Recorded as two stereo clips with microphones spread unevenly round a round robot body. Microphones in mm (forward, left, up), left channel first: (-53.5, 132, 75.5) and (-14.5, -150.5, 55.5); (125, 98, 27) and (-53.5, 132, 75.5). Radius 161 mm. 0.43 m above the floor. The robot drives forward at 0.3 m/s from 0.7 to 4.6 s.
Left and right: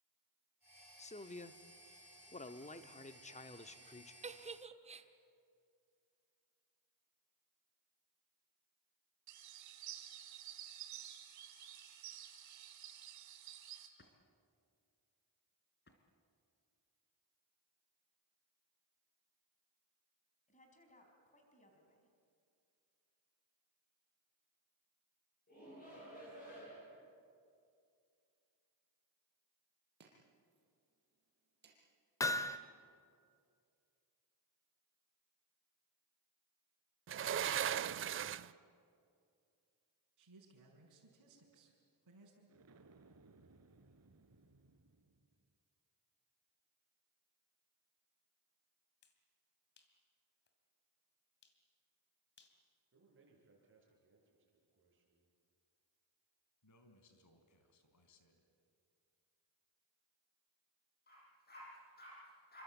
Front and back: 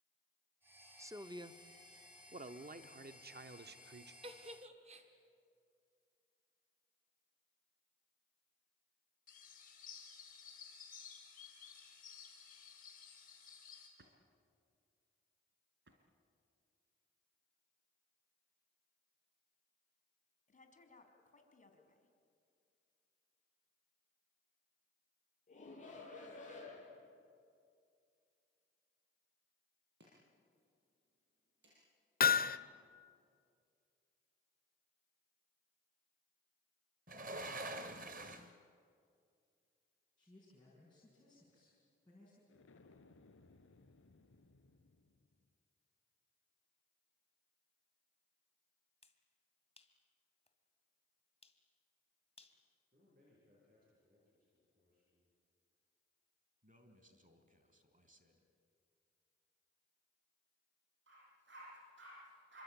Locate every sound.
1.0 s a man speaking: 80° left, 0.9 m; by 4.1 s 160° left, 1.3 m
4.2 s a giggle: 130° right, 1.2 m; by 5.1 s 135° right, 1.3 m
9.3 s a bird: 60° right, 3 m
14.0 s a drawer: 150° left, 3 m
20.5 s a woman speaking: 30° left, 4 m
25.5 s a shout: 35° left, 8 m
30.0 s chopping: 135° right, 5.5 m
32.2 s hammering: 15° left, 0.8 m
37.1 s a sliding door: 130° right, 0.6 m
40.2 s a man speaking: 95° right, 6 m
42.5 s an explosion: 35° right, 1.7 m
49.0 s a finger snap: 40° left, 2.5 m
52.9 s a man speaking: 130° right, 9.5 m
56.6 s a man speaking: 120° left, 3.5 m
61.1 s a dog barking: 155° left, 8.5 m